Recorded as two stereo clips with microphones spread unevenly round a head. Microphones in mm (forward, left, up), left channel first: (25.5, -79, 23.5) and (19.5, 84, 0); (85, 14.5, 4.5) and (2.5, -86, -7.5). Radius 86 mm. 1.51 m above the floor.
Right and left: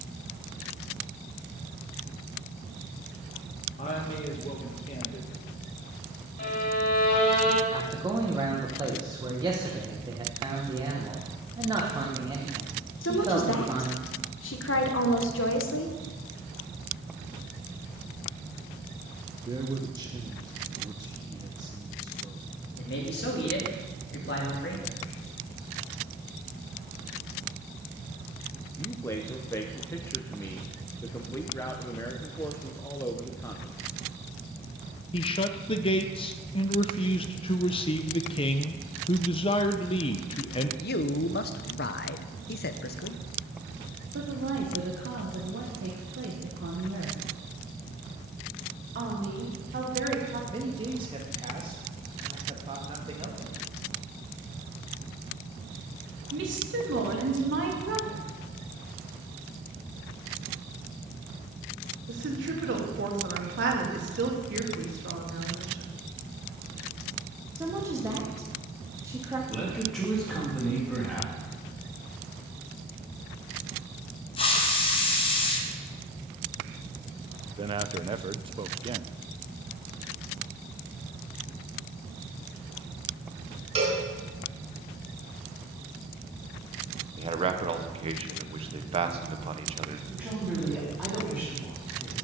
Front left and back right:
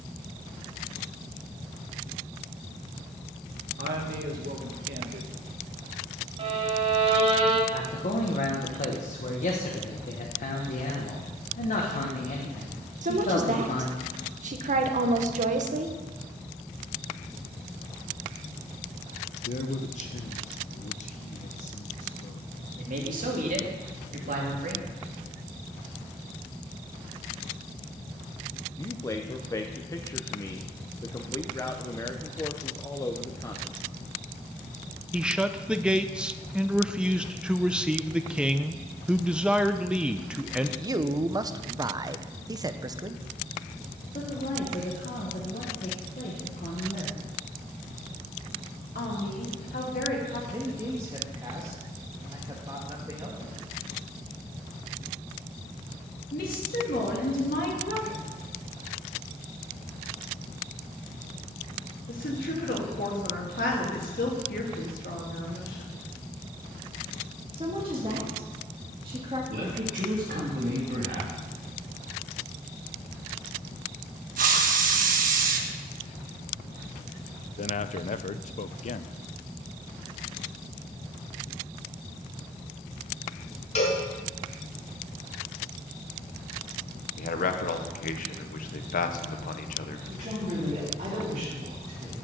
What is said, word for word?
I M E is welcome to campus. After going around the place where yesterday they had found the animal and not finding anything, so much as that, behind. She cried almost joyously. There was a change in which he had seen before. It may be so, Edith, replied Humphrey. You played so fake to picture to me the complete route of American forces all over the continent. He shut the gates and refused to receive the king, who desired leave to enter. You must ride, he said briskly. But the rides are the cause of what takes place upon the earth. Ah me, how very hot many days have passed, and I have thought nothing of them. Mister Roland, my brother. The centripetal force on our planet is still fearfully strong, Your Honor. So much as that? She cried. Let the truth company, perhaps. Then, after an effort, spoke again. They had a rapid altercation in which they fastened upon each other. John, really, I don't wish to walk today.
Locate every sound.
3.8 s a woman speaking: 145° right, 1.3 m
6.4 s a violin: 100° right, 2 m
7.7 s a man speaking: 25° left, 1.4 m
13.0 s a woman speaking: 105° right, 1.3 m
19.4 s a man speaking: 25° left, 0.8 m
22.8 s a man speaking: 115° right, 2.5 m
28.8 s a man speaking: 15° right, 0.8 m
35.1 s a man speaking: 45° right, 0.6 m
40.8 s a man speaking: 65° right, 0.7 m
44.1 s a woman speaking: 100° left, 1.4 m
49.0 s a woman speaking: 70° left, 3 m
50.5 s a man speaking: 155° left, 1.6 m
56.3 s a woman speaking: 90° left, 2.5 m
62.1 s a woman speaking: 80° left, 2 m
67.5 s a woman speaking: 170° left, 1.7 m
69.5 s a man speaking: 175° right, 2.5 m
74.4 s a hiss: 140° right, 1.1 m
77.6 s a man speaking: 30° left, 0.5 m
83.8 s a cowbell: 40° left, 3 m
87.2 s a man speaking: 40° left, 1.1 m
90.1 s a woman speaking: 175° left, 3 m